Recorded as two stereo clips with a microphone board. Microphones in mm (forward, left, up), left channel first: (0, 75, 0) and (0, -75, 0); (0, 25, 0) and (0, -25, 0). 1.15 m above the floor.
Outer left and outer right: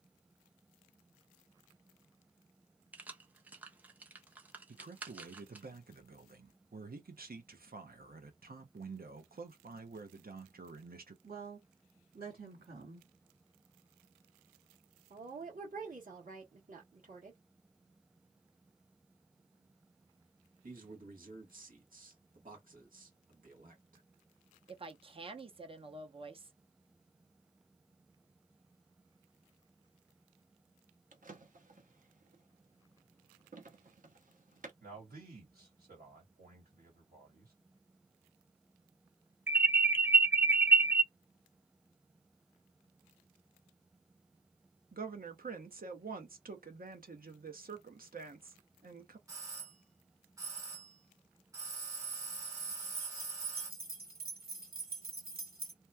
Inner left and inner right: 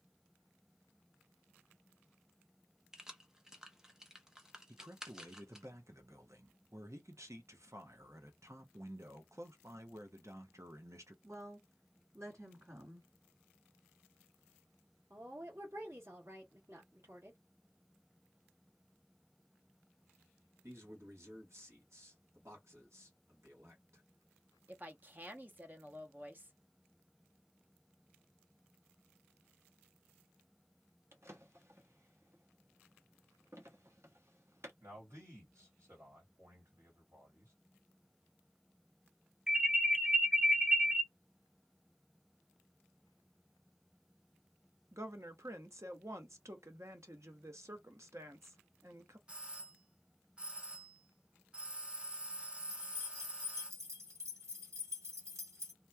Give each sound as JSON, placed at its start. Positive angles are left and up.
{"t": 2.9, "sound": "keys jangling", "side_deg": -10, "distance_m": 0.6}
{"t": 4.7, "sound": "a man speaking", "side_deg": -80, "distance_m": 0.6}
{"t": 11.2, "sound": "a woman speaking", "side_deg": -85, "distance_m": 2.0}
{"t": 15.1, "sound": "a woman speaking", "side_deg": -65, "distance_m": 1.3}
{"t": 20.6, "sound": "a man speaking", "side_deg": -70, "distance_m": 1.4}
{"t": 24.7, "sound": "a woman speaking", "side_deg": -35, "distance_m": 0.6}
{"t": 31.1, "sound": "a drawer", "side_deg": -60, "distance_m": 0.7}
{"t": 34.8, "sound": "a man speaking", "side_deg": -85, "distance_m": 1.8}
{"t": 39.5, "sound": "an alarm", "side_deg": -15, "distance_m": 0.6}
{"t": 44.9, "sound": "a woman speaking", "side_deg": -75, "distance_m": 0.8}
{"t": 49.3, "sound": "a doorbell", "side_deg": -20, "distance_m": 0.9}
{"t": 52.7, "sound": "keys jangling", "side_deg": -80, "distance_m": 1.9}